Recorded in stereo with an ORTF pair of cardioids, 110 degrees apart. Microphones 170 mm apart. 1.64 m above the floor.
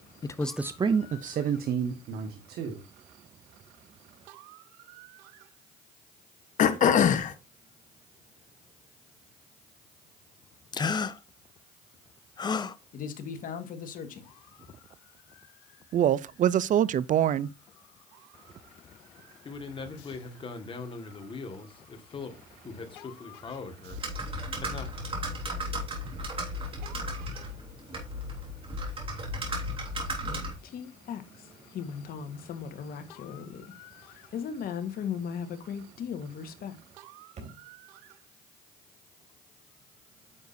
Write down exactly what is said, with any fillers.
It was the spring of seventeen ninety-two. It is to be found for the searching. Wolf was a soldier born. He would inevitably have gone down under the wheels if Philip, who had swiftly followed her, had not. T X, he went on somewhat oracularly, is a man for whom I have a great deal of respect.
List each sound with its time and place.
0.2 s a man speaking: 25° left, 0.6 m; by 2.9 s 80° right, 2 m
6.6 s throat clearing: 50° left, 1.1 m
10.7 s a gasp: 25° left, 0.6 m
12.9 s a man speaking: 55° left, 1.7 m
15.9 s a woman speaking: 50° right, 0.6 m
19.4 s a man speaking: 30° left, 1.8 m
23.9 s typing on a keyboard: 30° right, 3.5 m
30.6 s a woman speaking: 65° left, 1.5 m
37.4 s a thud: 45° right, 3.5 m